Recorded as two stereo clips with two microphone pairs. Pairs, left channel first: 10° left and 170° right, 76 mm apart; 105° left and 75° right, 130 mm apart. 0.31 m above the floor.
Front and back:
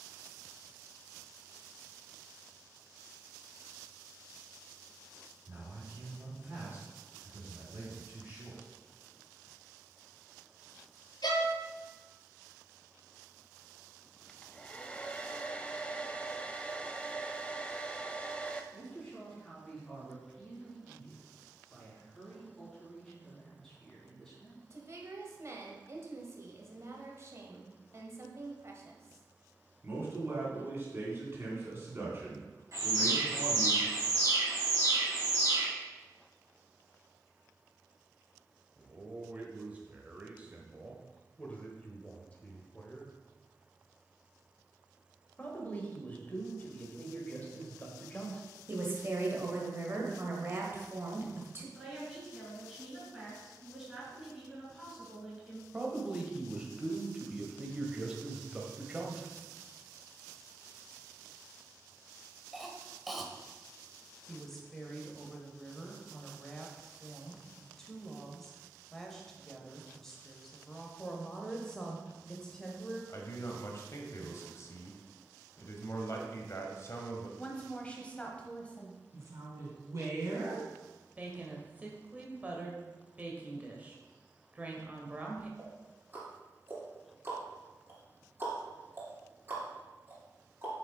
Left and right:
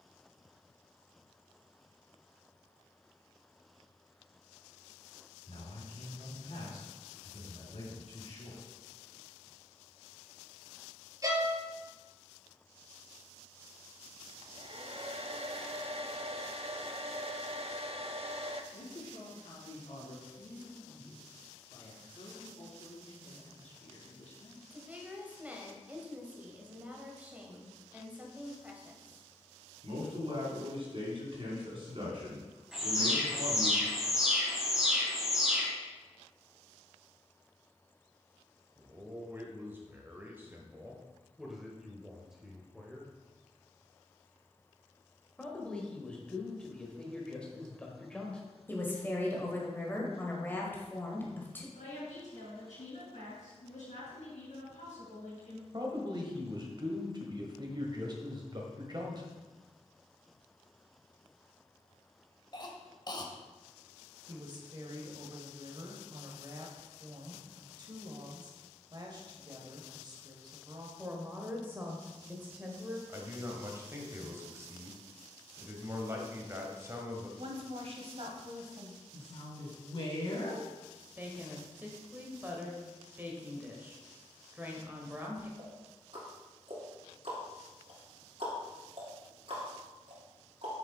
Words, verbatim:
Now I can't run past because my legs are too short. Farmer clean by a herd opening the atmosphere in this man. To vigorous men, intimacy is a matter of shame and something precious. Most elaborately staged attempts at seduction were made upon me. Oh, it was very simple. What is it you want, he inquired. Probably he was doomed to be a figure just as Doctor Johnson. He was ferried over the river on a raft formed of two. Layer detail of chain of facts he was not believed even a possible link in. Probably he was doomed to be a figure just as Doctor Johnson. He was ferried over the river on a raft formed of two logs lashed together with strips of rock. For a moderate sum, it's temporary. I do not much think they will succeed. It is more likely that some of the... Once more she stopped to listen. Found it where? Bake in a thickly buttered baking dish. Drain on brown paper.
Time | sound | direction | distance
5.5 | a man speaking | 135° left | 3.5 m
11.2 | a violin | 10° right | 1.1 m
14.3 | a hair dryer | 60° right | 0.5 m
18.7 | a man speaking | 90° left | 3 m
24.7 | a woman speaking | 145° right | 1.2 m
29.8 | a man speaking | 110° right | 2.5 m
32.7 | an alarm | 160° right | 3 m
38.8 | a man speaking | 125° right | 0.9 m
41.4 | a man speaking | 10° left | 0.9 m
45.4 | a man speaking | 35° left | 1.4 m
48.7 | a woman speaking | 165° left | 1.5 m
51.8 | a woman speaking | 105° left | 3.5 m
55.7 | a man speaking | 100° right | 1.3 m
62.5 | a cough | 100° left | 1.1 m
64.3 | a woman speaking | 70° right | 1.1 m
71.0 | a woman speaking | 40° right | 1.0 m
73.1 | a man speaking | 15° right | 1.3 m
77.4 | a woman speaking | 55° right | 1.3 m
79.1 | a woman speaking | 145° left | 3 m
81.2 | a woman speaking | 130° right | 1.3 m
85.6 | ticking | 110° right | 2.5 m